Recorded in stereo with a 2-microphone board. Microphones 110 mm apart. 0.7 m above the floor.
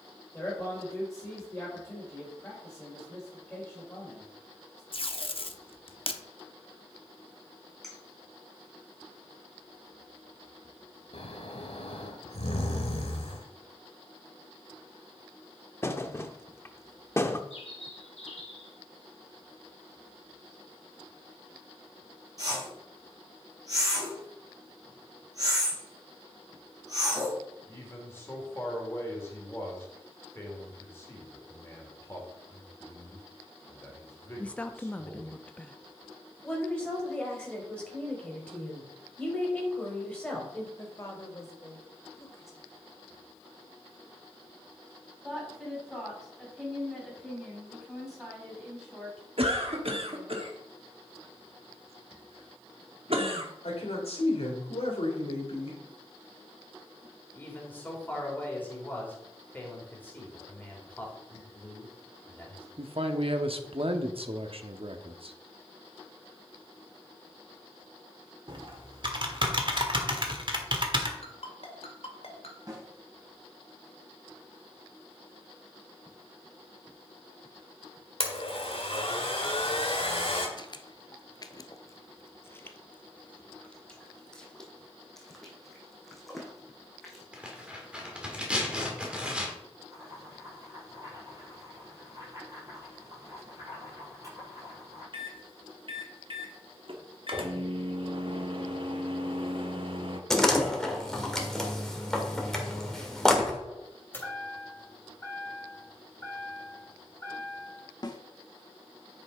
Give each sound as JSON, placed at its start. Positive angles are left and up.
{"t": 0.3, "sound": "a man speaking", "side_deg": 10, "distance_m": 3.5}
{"t": 4.9, "sound": "tape being pulled", "side_deg": 55, "distance_m": 0.7}
{"t": 7.8, "sound": "a clink", "side_deg": 5, "distance_m": 4.0}
{"t": 11.1, "sound": "snoring", "side_deg": 65, "distance_m": 1.5}
{"t": 15.8, "sound": "a thud", "side_deg": 25, "distance_m": 0.8}
{"t": 17.5, "sound": "a bird", "side_deg": 65, "distance_m": 2.5}
{"t": 22.4, "sound": "a whoosh", "side_deg": -30, "distance_m": 5.5}
{"t": 27.7, "sound": "a man speaking", "side_deg": 20, "distance_m": 3.0}
{"t": 34.4, "sound": "a woman speaking", "side_deg": 10, "distance_m": 0.6}
{"t": 36.4, "sound": "a woman speaking", "side_deg": 10, "distance_m": 4.0}
{"t": 40.8, "sound": "a woman speaking", "side_deg": 30, "distance_m": 2.5}
{"t": 45.2, "sound": "a woman speaking", "side_deg": -5, "distance_m": 5.0}
{"t": 49.4, "sound": "a cough", "side_deg": -60, "distance_m": 1.8}
{"t": 53.6, "sound": "a man speaking", "side_deg": 70, "distance_m": 3.0}
{"t": 57.4, "sound": "a man speaking", "side_deg": 15, "distance_m": 3.0}
{"t": 62.8, "sound": "a man speaking", "side_deg": -55, "distance_m": 1.0}
{"t": 68.5, "sound": "typing on a keyboard", "side_deg": -50, "distance_m": 1.4}
{"t": 71.2, "sound": "a ringtone", "side_deg": 65, "distance_m": 2.0}
{"t": 72.7, "sound": "a snare drum", "side_deg": -35, "distance_m": 4.0}
{"t": 78.2, "sound": "a blender", "side_deg": 55, "distance_m": 1.6}
{"t": 80.6, "sound": "footsteps", "side_deg": 45, "distance_m": 0.9}
{"t": 87.3, "sound": "tearing paper", "side_deg": -10, "distance_m": 2.5}
{"t": 89.9, "sound": "boiling", "side_deg": -30, "distance_m": 5.0}
{"t": 95.1, "sound": "a microwave", "side_deg": -50, "distance_m": 1.2}
{"t": 100.3, "sound": "a door slam", "side_deg": 5, "distance_m": 1.8}
{"t": 104.1, "sound": "a chime", "side_deg": 20, "distance_m": 3.0}
{"t": 108.0, "sound": "a snare drum", "side_deg": 40, "distance_m": 0.7}